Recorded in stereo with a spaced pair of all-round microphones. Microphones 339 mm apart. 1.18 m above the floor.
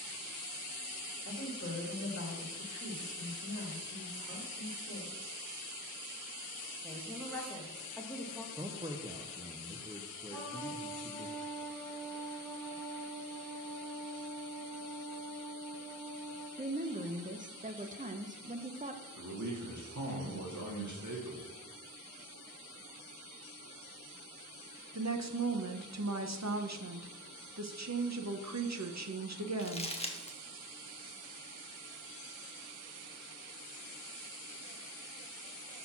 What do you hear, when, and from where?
1.2 s a woman speaking: 40° left (ahead or behind), 1.7 m
6.8 s a woman speaking: 5° left (ahead or behind), 1.5 m
8.6 s a man speaking: 15° right (ahead or behind), 0.6 m
10.3 s a trumpet: 75° right (ahead or behind), 2.5 m
16.6 s a woman speaking: 25° right (ahead or behind), 0.7 m
19.2 s a man speaking: 55° right (ahead or behind), 1.3 m
24.9 s a woman speaking: 50° right (ahead or behind), 0.7 m
29.6 s crumpling: 20° left (ahead or behind), 0.9 m